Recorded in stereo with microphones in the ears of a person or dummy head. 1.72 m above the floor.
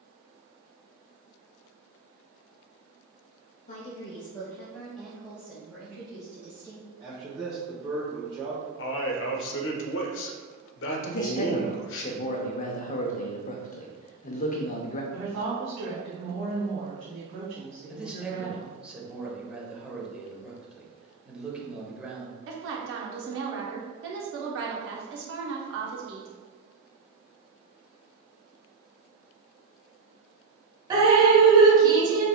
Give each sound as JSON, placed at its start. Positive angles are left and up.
{"t": 3.7, "sound": "a woman speaking", "side_deg": 45, "distance_m": 0.8}
{"t": 7.0, "sound": "a man speaking", "side_deg": -40, "distance_m": 1.5}
{"t": 8.8, "sound": "a man speaking", "side_deg": 75, "distance_m": 0.8}
{"t": 11.1, "sound": "a man speaking", "side_deg": 40, "distance_m": 0.6}
{"t": 15.1, "sound": "a woman speaking", "side_deg": -65, "distance_m": 1.1}
{"t": 17.9, "sound": "a man speaking", "side_deg": -10, "distance_m": 1.1}
{"t": 22.5, "sound": "a woman speaking", "side_deg": -70, "distance_m": 1.0}
{"t": 30.9, "sound": "dripping", "side_deg": -25, "distance_m": 1.2}